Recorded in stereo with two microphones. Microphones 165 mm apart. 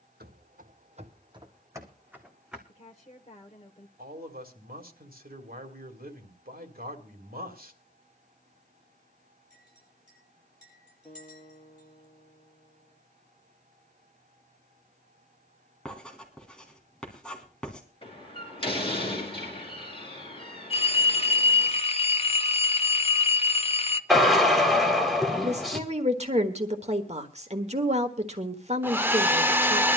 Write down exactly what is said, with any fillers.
The cashier bowed and opened. All of us must consider why we are living. By God, we must. Miss Terry returned to the playbox and drew out between thumb and finger the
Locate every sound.
0.2 s running footsteps: 70° right (ahead or behind), 1.0 m; by 2.6 s 5° right (ahead or behind), 2.0 m
2.7 s a woman speaking: 40° left (ahead or behind), 0.9 m
4.0 s a man speaking: 60° right (ahead or behind), 1.7 m
9.5 s a clink: 50° right (ahead or behind), 8 m
11.1 s a guitar: 10° left (ahead or behind), 5.5 m
15.8 s writing: 5° left (ahead or behind), 3 m
18.0 s a door slam: 30° left (ahead or behind), 5.5 m
20.7 s a phone ringing: 35° left (ahead or behind), 0.6 m
24.1 s a drill: centre (ahead or behind), 2.5 m
25.4 s a woman speaking: 40° right (ahead or behind), 1.3 m
28.8 s a hair dryer: 10° right (ahead or behind), 0.6 m